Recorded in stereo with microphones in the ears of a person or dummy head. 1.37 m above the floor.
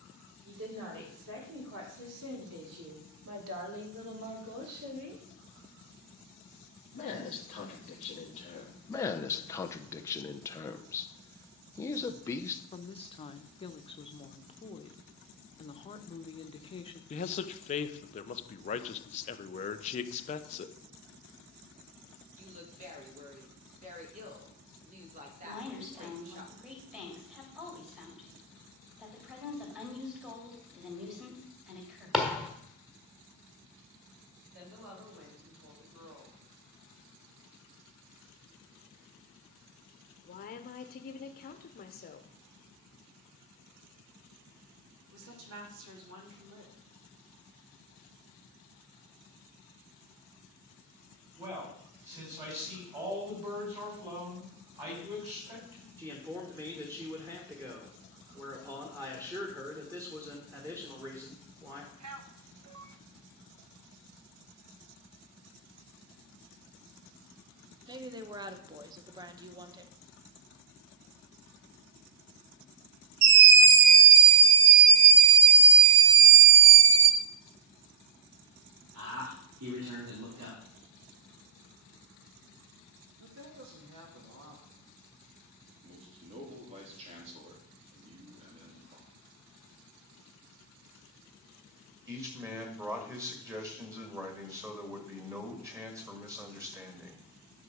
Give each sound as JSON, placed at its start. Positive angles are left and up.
{"t": 0.4, "sound": "a woman speaking", "side_deg": -65, "distance_m": 3.5}
{"t": 6.9, "sound": "a man speaking", "side_deg": 35, "distance_m": 2.0}
{"t": 8.9, "sound": "a man speaking", "side_deg": 15, "distance_m": 0.6}
{"t": 12.7, "sound": "a woman speaking", "side_deg": 30, "distance_m": 0.8}
{"t": 17.1, "sound": "a man speaking", "side_deg": 35, "distance_m": 0.8}
{"t": 22.4, "sound": "a woman speaking", "side_deg": -35, "distance_m": 2.5}
{"t": 25.4, "sound": "a woman speaking", "side_deg": -5, "distance_m": 3.5}
{"t": 32.1, "sound": "a thud", "side_deg": 0, "distance_m": 1.5}
{"t": 34.5, "sound": "a woman speaking", "side_deg": -55, "distance_m": 5.5}
{"t": 40.2, "sound": "a woman speaking", "side_deg": 40, "distance_m": 0.9}
{"t": 45.1, "sound": "a woman speaking", "side_deg": -80, "distance_m": 2.5}
{"t": 51.4, "sound": "a man speaking", "side_deg": -35, "distance_m": 4.5}
{"t": 56.0, "sound": "a man speaking", "side_deg": -20, "distance_m": 1.6}
{"t": 62.0, "sound": "a man speaking", "side_deg": -80, "distance_m": 1.5}
{"t": 67.9, "sound": "a woman speaking", "side_deg": -20, "distance_m": 0.8}
{"t": 73.2, "sound": "a scream", "side_deg": -80, "distance_m": 2.0}
{"t": 79.0, "sound": "a man speaking", "side_deg": -85, "distance_m": 2.5}
{"t": 83.2, "sound": "a man speaking", "side_deg": -65, "distance_m": 1.5}
{"t": 85.8, "sound": "a man speaking", "side_deg": -30, "distance_m": 3.0}
{"t": 92.1, "sound": "a man speaking", "side_deg": -15, "distance_m": 1.8}